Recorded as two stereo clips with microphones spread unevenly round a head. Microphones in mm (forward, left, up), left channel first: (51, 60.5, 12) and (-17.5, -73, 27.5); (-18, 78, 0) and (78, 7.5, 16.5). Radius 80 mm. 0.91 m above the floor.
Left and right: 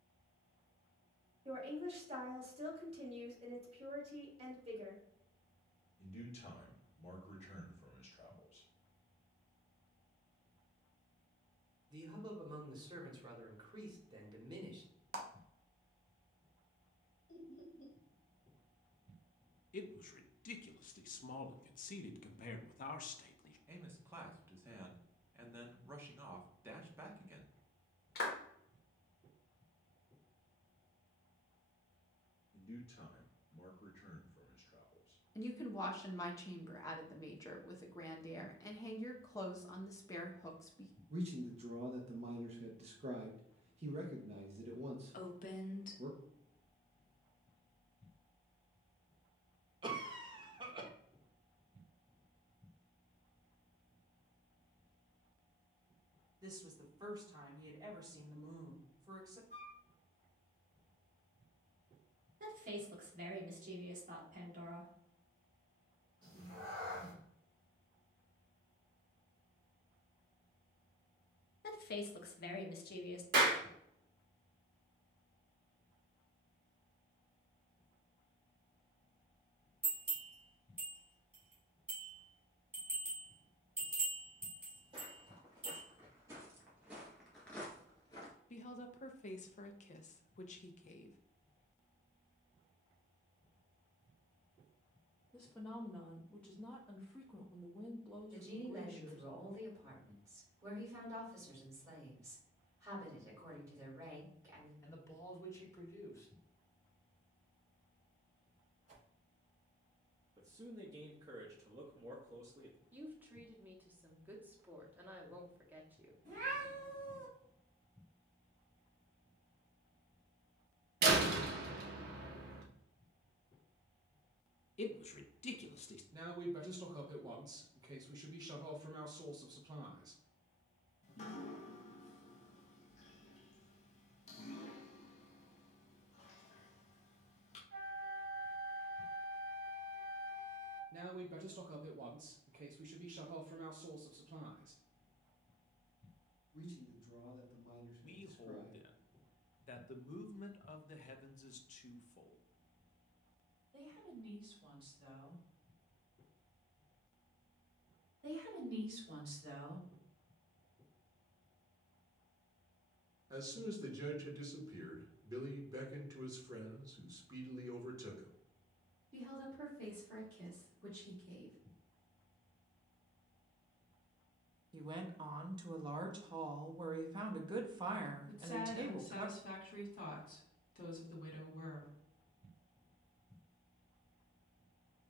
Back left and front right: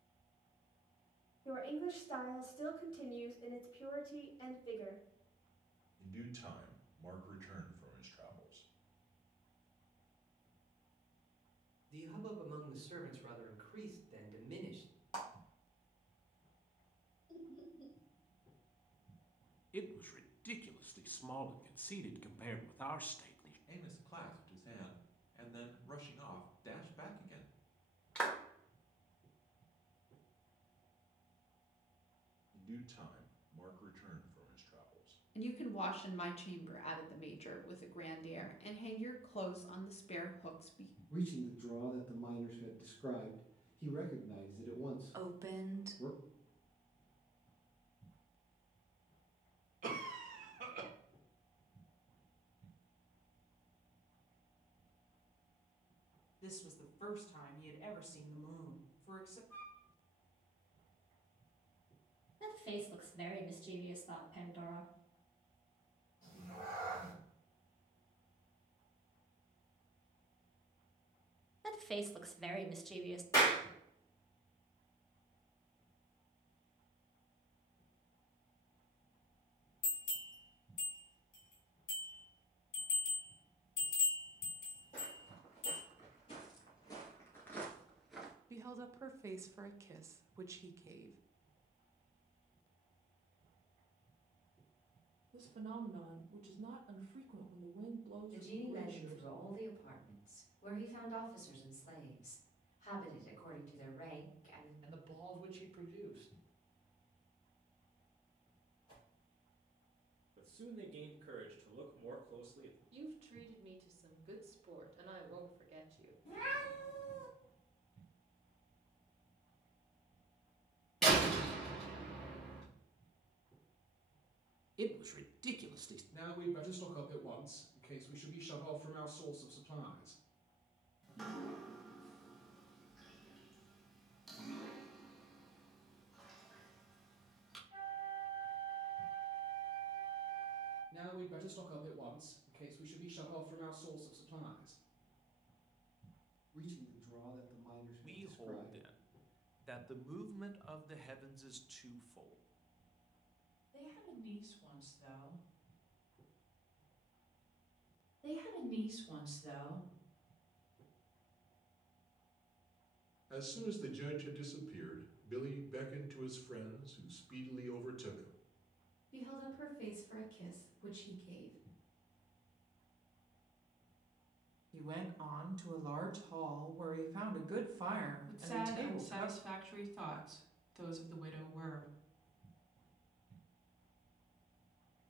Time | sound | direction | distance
1.4 | a woman speaking | 170° right | 1.6 m
6.0 | a man speaking | 30° left | 1.4 m
11.9 | a man speaking | 60° right | 1.1 m
15.1 | a clap | 150° right | 0.7 m
17.3 | laughter | 100° left | 1.0 m
19.7 | a man speaking | 75° left | 0.5 m
23.7 | a man speaking | 170° left | 0.8 m
28.1 | a clap | 65° left | 1.0 m
32.5 | a man speaking | 20° left | 1.0 m
35.4 | a woman speaking | 130° left | 0.7 m
41.1 | a man speaking | 150° right | 0.6 m
45.1 | a woman speaking | 35° left | 0.8 m
49.8 | a cough | 60° right | 0.8 m
56.4 | a woman speaking | 175° left | 1.5 m
59.5 | a flute | 135° right | 1.0 m
62.4 | a woman speaking | 160° right | 1.6 m
66.2 | a cat meowing | 175° right | 2 m
71.6 | a woman speaking | 60° left | 0.7 m
73.3 | a clap | 145° right | 1.4 m
79.8 | a bell | 165° left | 1.9 m
84.9 | footsteps | 170° right | 1.7 m
88.5 | a woman speaking | 35° left | 0.6 m
95.3 | a woman speaking | 15° right | 0.7 m
98.3 | a woman speaking | 170° left | 1.9 m
104.8 | a man speaking | straight ahead | 1.4 m
108.9 | a whoosh | 160° right | 1.1 m
110.4 | a man speaking | 50° right | 0.7 m
112.9 | a woman speaking | 35° right | 0.9 m
116.2 | a cat meowing | 155° right | 2 m
121.0 | a door slam | 130° right | 0.9 m
124.8 | a man speaking | 25° left | 0.6 m
126.1 | a man speaking | 175° right | 0.6 m
131.0 | dripping | 60° left | 0.6 m
137.7 | a flute | 95° right | 0.8 m
140.9 | a man speaking | 95° right | 0.5 m
146.5 | a man speaking | 45° left | 1.7 m
148.0 | a man speaking | 60° left | 0.5 m
153.7 | a woman speaking | 175° right | 2 m
158.2 | a woman speaking | 150° right | 1.9 m
163.3 | a man speaking | 155° right | 0.9 m
169.1 | a woman speaking | straight behind | 1.8 m
174.7 | a woman speaking | 75° right | 0.6 m
178.3 | a woman speaking | 55° left | 1.5 m